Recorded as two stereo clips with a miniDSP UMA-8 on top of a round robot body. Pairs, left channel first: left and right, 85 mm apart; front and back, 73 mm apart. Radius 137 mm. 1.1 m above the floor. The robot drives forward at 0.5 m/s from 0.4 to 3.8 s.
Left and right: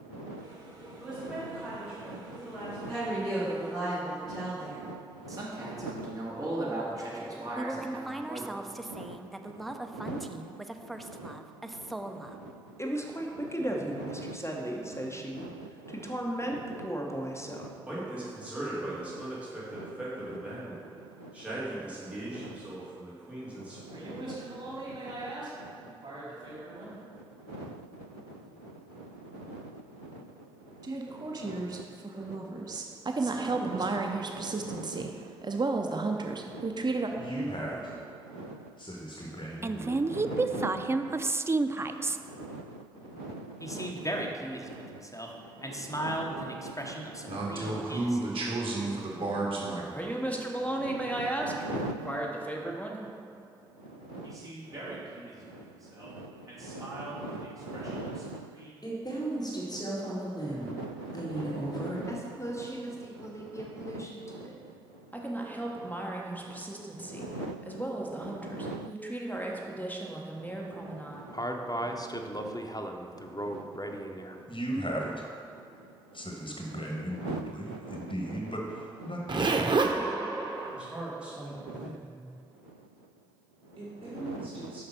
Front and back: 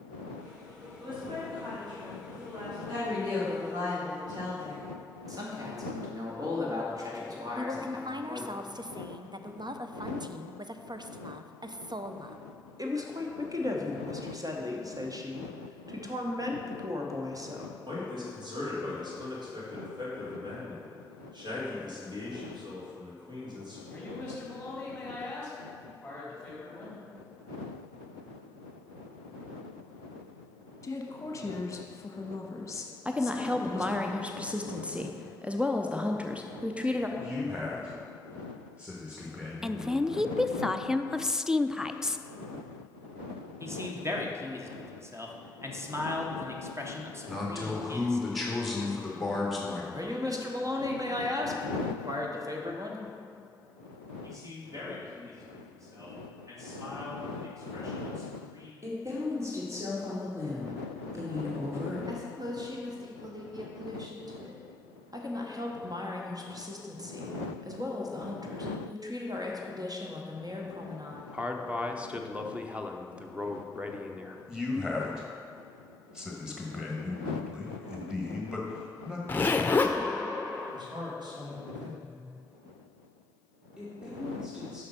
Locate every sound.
1.0 s a woman speaking: 170° right, 3 m; by 2.8 s 175° right, 3.5 m
2.9 s a woman speaking: 170° left, 3 m
5.3 s a man speaking: 140° right, 1.9 m
7.5 s a woman speaking: straight behind, 0.6 m
12.8 s a woman speaking: 145° left, 1.0 m
17.9 s a man speaking: 165° right, 2.5 m
23.9 s a man speaking: 75° right, 3.5 m
30.8 s a woman speaking: 50° right, 1.1 m
33.0 s a woman speaking: 110° right, 0.6 m
37.2 s a man speaking: 110° left, 1.1 m
39.6 s a woman speaking: 105° right, 0.5 m
43.6 s a man speaking: 135° left, 1.1 m
47.3 s a man speaking: 90° right, 1.9 m
49.9 s a man speaking: 160° left, 1.1 m
54.2 s a man speaking: 140° right, 3 m
58.8 s a woman speaking: 130° left, 2 m
62.1 s a woman speaking: 145° left, 1.2 m
65.1 s a woman speaking: 160° left, 1.3 m
71.3 s a man speaking: 110° left, 0.8 m
74.5 s a man speaking: 100° left, 1.4 m
79.3 s a zipper: 65° right, 0.7 m
80.7 s a man speaking: 170° right, 1.8 m
83.8 s a woman speaking: 100° right, 2.5 m